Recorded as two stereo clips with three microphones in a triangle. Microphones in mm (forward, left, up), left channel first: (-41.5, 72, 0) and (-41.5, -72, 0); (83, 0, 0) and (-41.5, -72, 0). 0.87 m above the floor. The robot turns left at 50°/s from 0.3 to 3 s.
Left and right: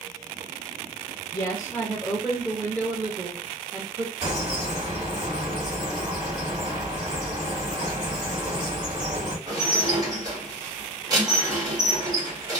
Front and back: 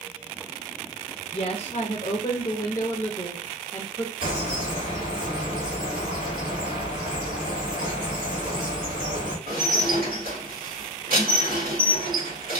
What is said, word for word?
Yes, I have opened the window a little and put...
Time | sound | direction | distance
1.3 | a woman speaking | 40° left | 0.6 m
4.2 | a bird | 135° right | 2.0 m
9.5 | dishes clattering | 155° right | 1.6 m